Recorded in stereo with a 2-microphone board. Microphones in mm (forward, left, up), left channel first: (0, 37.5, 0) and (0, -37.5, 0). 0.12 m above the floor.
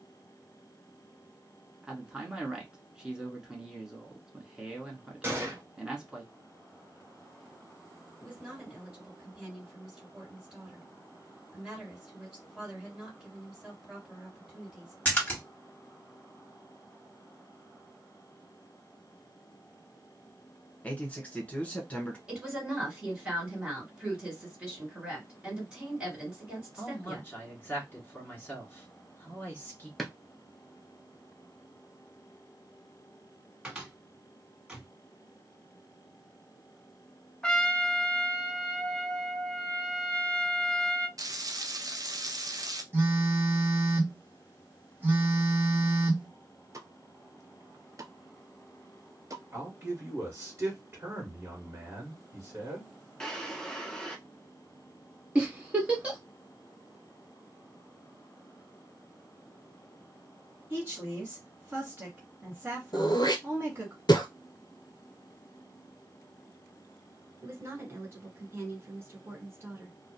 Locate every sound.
1.8 s a man speaking: 10° right (ahead or behind), 1.2 m
5.2 s a gunshot: 30° right (ahead or behind), 0.8 m
8.2 s a woman speaking: 15° right (ahead or behind), 2 m
15.1 s a splash: 20° left (ahead or behind), 1.8 m
20.8 s a man speaking: 15° left (ahead or behind), 1.1 m
22.3 s a woman speaking: 15° right (ahead or behind), 2 m
26.8 s a man speaking: 25° left (ahead or behind), 1.8 m
30.0 s a drawer: centre (ahead or behind), 0.8 m
33.6 s a cupboard door: 10° right (ahead or behind), 2 m
37.4 s a trumpet: 10° left (ahead or behind), 0.5 m
41.2 s frying: 55° right (ahead or behind), 0.5 m
42.9 s a phone buzzing: 25° right (ahead or behind), 1.1 m
46.7 s a pop: 45° right (ahead or behind), 0.6 m
49.5 s a man speaking: 35° right (ahead or behind), 1.5 m
53.2 s a drawer: 5° left (ahead or behind), 0.7 m
55.4 s a giggle: 20° right (ahead or behind), 1.4 m
60.7 s a woman speaking: 25° right (ahead or behind), 1.6 m
62.9 s throat clearing: 65° left (ahead or behind), 0.6 m
67.4 s a woman speaking: 35° right (ahead or behind), 1.4 m